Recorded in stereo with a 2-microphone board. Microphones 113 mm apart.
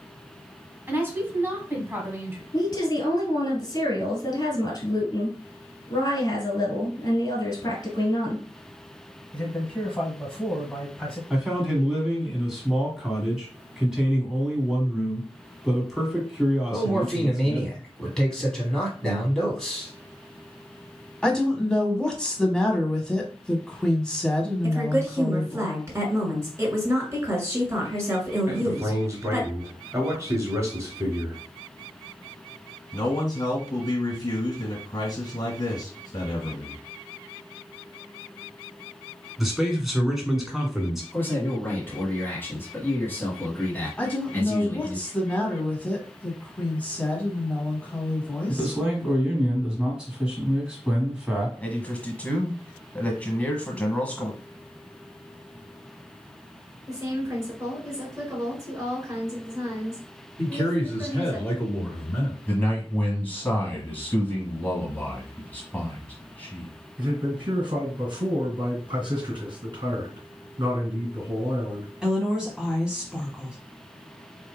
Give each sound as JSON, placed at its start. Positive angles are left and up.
{"t": 0.9, "sound": "a woman speaking", "side_deg": -20, "distance_m": 1.2}
{"t": 2.5, "sound": "a woman speaking", "side_deg": 35, "distance_m": 1.8}
{"t": 9.3, "sound": "a man speaking", "side_deg": 10, "distance_m": 1.0}
{"t": 11.3, "sound": "a man speaking", "side_deg": -5, "distance_m": 1.9}
{"t": 16.7, "sound": "a man speaking", "side_deg": 5, "distance_m": 1.8}
{"t": 21.2, "sound": "a woman speaking", "side_deg": 10, "distance_m": 1.1}
{"t": 24.6, "sound": "a woman speaking", "side_deg": -25, "distance_m": 1.9}
{"t": 28.5, "sound": "a man speaking", "side_deg": -30, "distance_m": 2.0}
{"t": 32.9, "sound": "a man speaking", "side_deg": 40, "distance_m": 1.9}
{"t": 39.4, "sound": "a man speaking", "side_deg": -5, "distance_m": 1.5}
{"t": 41.1, "sound": "a man speaking", "side_deg": 20, "distance_m": 1.3}
{"t": 44.0, "sound": "a woman speaking", "side_deg": 15, "distance_m": 1.5}
{"t": 48.5, "sound": "a man speaking", "side_deg": -10, "distance_m": 1.6}
{"t": 51.6, "sound": "a man speaking", "side_deg": 15, "distance_m": 1.0}
{"t": 56.9, "sound": "a woman speaking", "side_deg": -30, "distance_m": 2.0}
{"t": 60.4, "sound": "a man speaking", "side_deg": 15, "distance_m": 1.8}
{"t": 62.5, "sound": "a man speaking", "side_deg": 15, "distance_m": 1.3}
{"t": 67.0, "sound": "a man speaking", "side_deg": -50, "distance_m": 2.5}
{"t": 72.0, "sound": "a woman speaking", "side_deg": -10, "distance_m": 1.0}